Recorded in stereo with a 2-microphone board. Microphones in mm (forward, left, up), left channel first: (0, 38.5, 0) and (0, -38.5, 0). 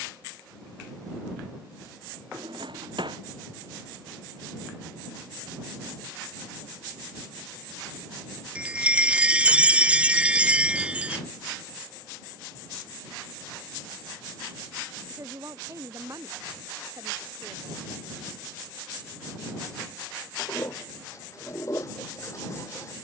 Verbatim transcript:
Because you won't pay me the money, said Missus Pearson.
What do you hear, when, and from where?
2.3 s a drawer: 75° right (ahead or behind)
8.6 s a chime: 15° right (ahead or behind)
15.1 s a woman speaking: 40° right (ahead or behind)
20.4 s a toilet flushing: 40° left (ahead or behind)